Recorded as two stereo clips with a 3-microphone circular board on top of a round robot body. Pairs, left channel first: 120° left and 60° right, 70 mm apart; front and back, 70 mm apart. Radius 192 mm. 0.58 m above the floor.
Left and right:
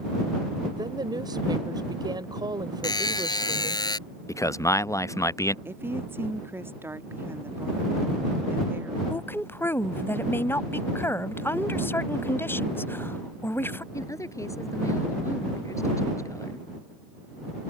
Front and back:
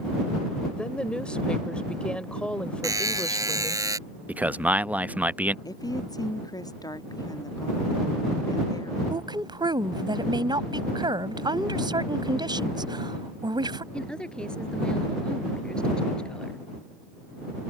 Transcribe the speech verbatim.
Then the newspapers began calling for English women. Because my life might be an... If he had seen Chris darken the bone, who can prove that it may not be curved under certain conditions, or refer... In other cases, the male alone orders to change color.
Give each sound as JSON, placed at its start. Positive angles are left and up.
{"t": 0.7, "sound": "a woman speaking", "azimuth_deg": -75}
{"t": 2.8, "sound": "a buzzer", "azimuth_deg": 140}
{"t": 4.3, "sound": "a man speaking", "azimuth_deg": 120}
{"t": 5.7, "sound": "a woman speaking", "azimuth_deg": -5}
{"t": 9.1, "sound": "a woman speaking", "azimuth_deg": 180}
{"t": 13.9, "sound": "a woman speaking", "azimuth_deg": 80}